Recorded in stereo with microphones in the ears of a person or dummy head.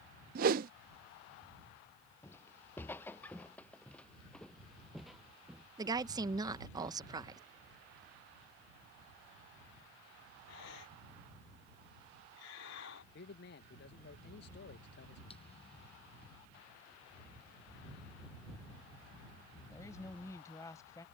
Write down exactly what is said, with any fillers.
The guide seemed not at all surprised. Bearded man who doesn't know any story to tell his... There is no need to ask.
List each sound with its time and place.
0.3 s a whoosh: 50° right (ahead or behind)
2.2 s footsteps: 15° left (ahead or behind); by 5.7 s 5° right (ahead or behind)
5.8 s a woman speaking: 25° right (ahead or behind)
10.5 s breathing: 75° left (ahead or behind)
13.1 s a man speaking: 55° left (ahead or behind)
15.3 s a thud: 30° left (ahead or behind)
19.7 s a woman speaking: 15° left (ahead or behind)